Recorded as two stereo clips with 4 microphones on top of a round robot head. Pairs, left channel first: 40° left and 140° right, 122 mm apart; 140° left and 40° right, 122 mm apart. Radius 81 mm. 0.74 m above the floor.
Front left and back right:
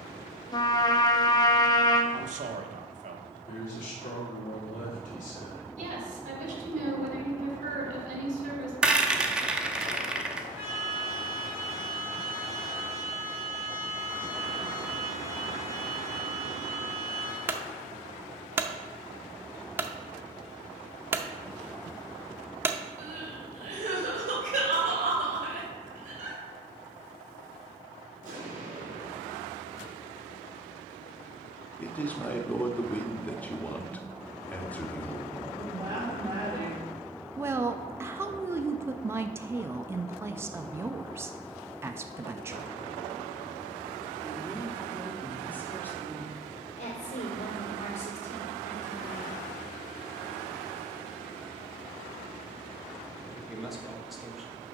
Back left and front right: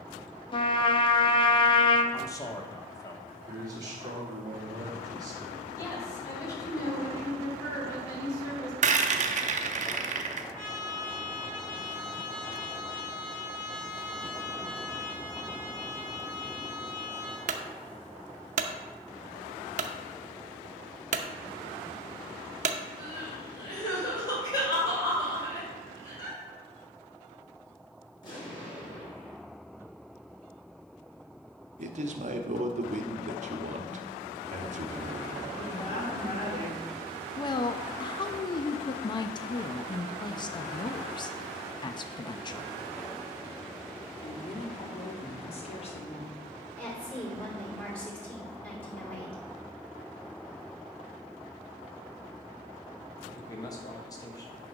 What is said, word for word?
I'm sorry, Doctor Feldman. There's a strong one left, he said. Yes, I wish to know whether you have heard of any service. It is my Lord the wind that you want, answered the wind. Well, how will you put my tail in place of yours? Asked the butcher. At sea, one of March sixteenth, nineteen ninety. We must follow the same.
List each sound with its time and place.
0.5 s a trumpet: 95° left, 0.7 m
2.1 s a man speaking: 155° right, 1.2 m
3.5 s a man speaking: 20° left, 1.8 m
5.8 s a woman speaking: 155° right, 3 m
8.8 s a rattle: 60° right, 0.7 m
10.5 s a trumpet: 145° left, 2.5 m
17.5 s a clunk: 70° right, 0.5 m
23.0 s crying: 160° right, 3 m
28.1 s an explosion: 165° right, 4 m
31.8 s a man speaking: 40° right, 1.0 m
35.6 s a woman speaking: 165° left, 3 m
37.4 s a woman speaking: 160° left, 0.5 m
44.2 s a woman speaking: 115° left, 2 m
46.8 s a woman speaking: 60° left, 3 m
53.2 s a man speaking: 130° left, 1.1 m